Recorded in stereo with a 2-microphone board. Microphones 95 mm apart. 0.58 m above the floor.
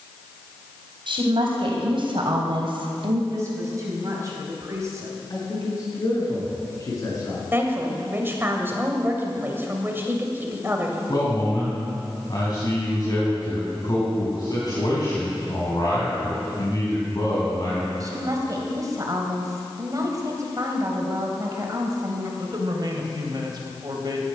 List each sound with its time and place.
1.1 s a woman speaking: 60° right (ahead or behind), 3.5 m
3.3 s a woman speaking: 35° right (ahead or behind), 4.5 m
5.3 s a man speaking: 35° left (ahead or behind), 6.5 m
7.5 s a woman speaking: 25° right (ahead or behind), 2.5 m
11.1 s a man speaking: 45° left (ahead or behind), 4 m
18.0 s a woman speaking: 35° right (ahead or behind), 3.5 m
22.4 s a man speaking: 45° right (ahead or behind), 3.5 m